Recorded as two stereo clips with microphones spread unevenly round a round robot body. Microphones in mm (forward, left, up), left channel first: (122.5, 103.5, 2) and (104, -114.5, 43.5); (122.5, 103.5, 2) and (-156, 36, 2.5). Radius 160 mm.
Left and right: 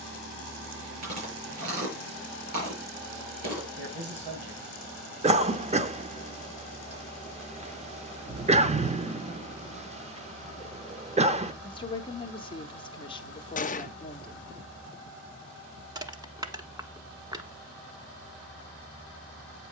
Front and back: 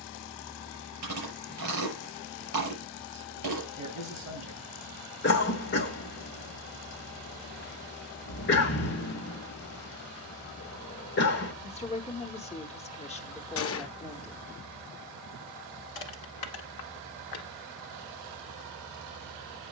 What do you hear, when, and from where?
1.0 s chewing: 120° right, 5.5 m
3.8 s a man speaking: 100° right, 2.5 m
5.2 s a cough: 30° right, 1.0 m
11.6 s a woman speaking: 65° left, 1.0 m
13.6 s a gunshot: 45° left, 0.6 m
15.9 s crushing: 20° right, 1.2 m